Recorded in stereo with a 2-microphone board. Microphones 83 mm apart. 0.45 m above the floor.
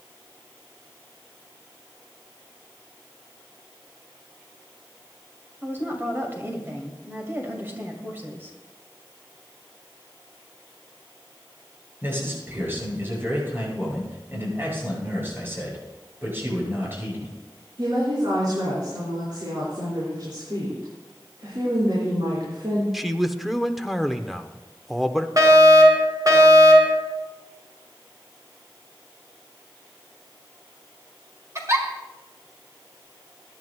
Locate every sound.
5.6 s a woman speaking: 25° right (ahead or behind), 1.9 m
12.0 s a man speaking: 25° right (ahead or behind), 8 m
17.8 s a woman speaking: 55° right (ahead or behind), 5 m
22.9 s a man speaking: centre (ahead or behind), 0.8 m
25.4 s a fire alarm: 50° right (ahead or behind), 3.5 m
31.6 s a giggle: 35° right (ahead or behind), 2 m